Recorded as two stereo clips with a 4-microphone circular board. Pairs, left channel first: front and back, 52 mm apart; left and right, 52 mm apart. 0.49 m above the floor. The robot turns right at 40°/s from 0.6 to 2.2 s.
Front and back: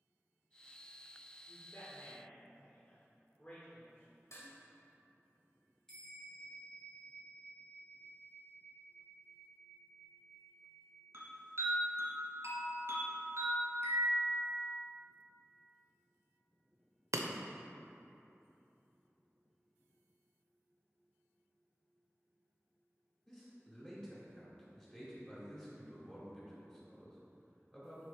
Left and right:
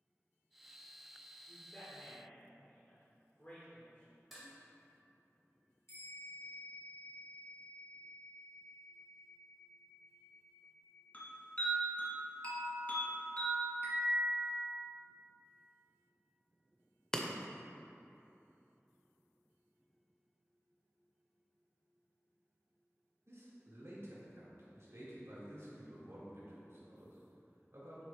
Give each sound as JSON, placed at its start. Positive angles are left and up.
{"t": 1.5, "sound": "a man speaking", "azimuth_deg": 20, "distance_m": 1.3}
{"t": 4.3, "sound": "dishes clattering", "azimuth_deg": 0, "distance_m": 1.6}
{"t": 5.9, "sound": "a bell", "azimuth_deg": 75, "distance_m": 2.0}
{"t": 11.1, "sound": "a chime", "azimuth_deg": 150, "distance_m": 1.8}
{"t": 17.1, "sound": "breaking glass", "azimuth_deg": 165, "distance_m": 0.5}
{"t": 23.3, "sound": "a man speaking", "azimuth_deg": -75, "distance_m": 2.0}